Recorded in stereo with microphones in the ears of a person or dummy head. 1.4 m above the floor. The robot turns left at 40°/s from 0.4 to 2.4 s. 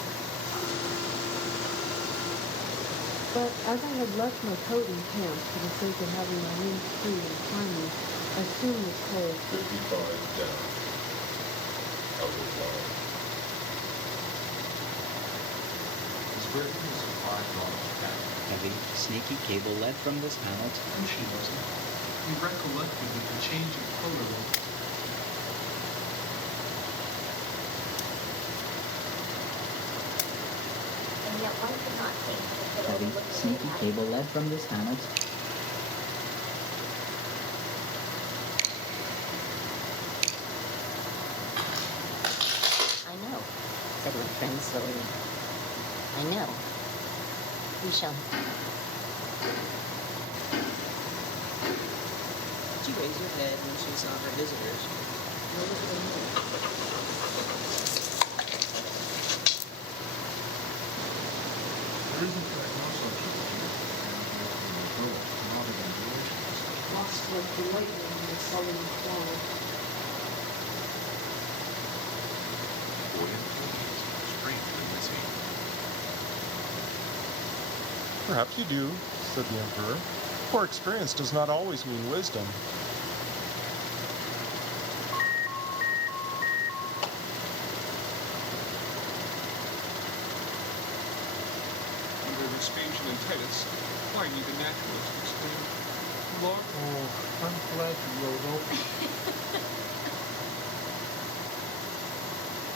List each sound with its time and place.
3.3 s a woman speaking: 20° left (ahead or behind), 1.1 m
9.5 s a man speaking: 5° left (ahead or behind), 6 m
16.3 s a man speaking: 25° left (ahead or behind), 4.5 m
18.5 s a man speaking: 45° right (ahead or behind), 1.0 m
20.9 s a man speaking: 60° left (ahead or behind), 6 m
24.5 s a pop: 65° left (ahead or behind), 4.5 m
31.2 s a woman speaking: 10° right (ahead or behind), 5.5 m
32.9 s a man speaking: 20° left (ahead or behind), 1.2 m
35.2 s dripping: 75° right (ahead or behind), 2 m
41.6 s footsteps: 30° right (ahead or behind), 5 m; by 43.0 s 20° right (ahead or behind), 5 m
43.0 s a woman speaking: 15° left (ahead or behind), 1.0 m
48.3 s ticking: 65° left (ahead or behind), 3.5 m
52.8 s a man speaking: 70° left (ahead or behind), 3 m
56.4 s breathing: 60° left (ahead or behind), 1.4 m
62.1 s a man speaking: 70° right (ahead or behind), 1.9 m
66.9 s a woman speaking: 40° left (ahead or behind), 5 m
73.1 s a man speaking: 75° left (ahead or behind), 1.3 m
78.3 s a man speaking: 20° right (ahead or behind), 0.6 m
85.1 s an alarm: 55° left (ahead or behind), 3 m
87.0 s a clap: 65° left (ahead or behind), 3 m
92.3 s a man speaking: 50° left (ahead or behind), 1.8 m
96.7 s a man speaking: 15° left (ahead or behind), 1.1 m
98.7 s a giggle: 55° left (ahead or behind), 1.3 m